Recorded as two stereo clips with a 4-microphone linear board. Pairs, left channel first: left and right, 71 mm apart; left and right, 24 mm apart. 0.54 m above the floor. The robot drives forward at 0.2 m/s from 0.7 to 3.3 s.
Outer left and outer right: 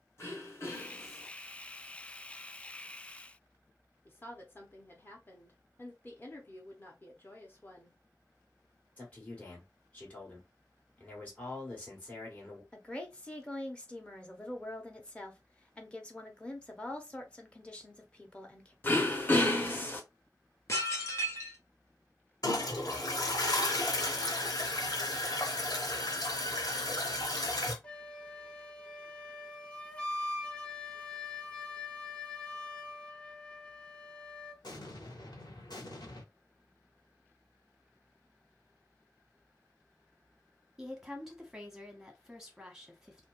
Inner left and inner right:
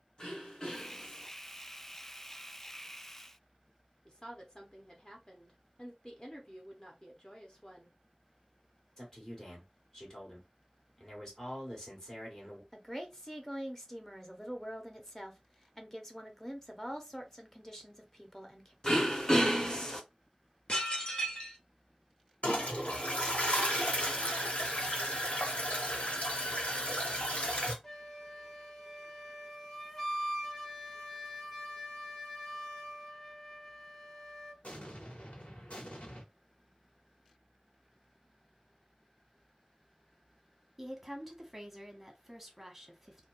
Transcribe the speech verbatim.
He saw that something had happened, and that the interview would not be a joyous one. It's up to you, Dan, she told him, and there was all the sincerity in the... A great sea-going steamer is a little world in itself, and gives one a glimpse of all sorts and conditions of people and... He had come to the Fraser in that first rush of fifty.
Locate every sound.
0.2 s throat clearing: 40° left (ahead or behind), 0.9 m; by 1.3 s 45° left (ahead or behind), 0.8 m
4.0 s a woman speaking: 30° left (ahead or behind), 0.7 m
9.0 s a man speaking: 20° left (ahead or behind), 1.5 m
12.7 s a woman speaking: 15° left (ahead or behind), 0.6 m
18.8 s throat clearing: 30° left (ahead or behind), 0.7 m
20.7 s dishes clattering: 45° left (ahead or behind), 0.8 m
22.4 s a toilet flushing: 60° left (ahead or behind), 0.8 m
27.8 s a flute: 15° left (ahead or behind), 0.6 m
34.6 s an explosion: 75° left (ahead or behind), 0.8 m
40.8 s a woman speaking: 10° right (ahead or behind), 0.8 m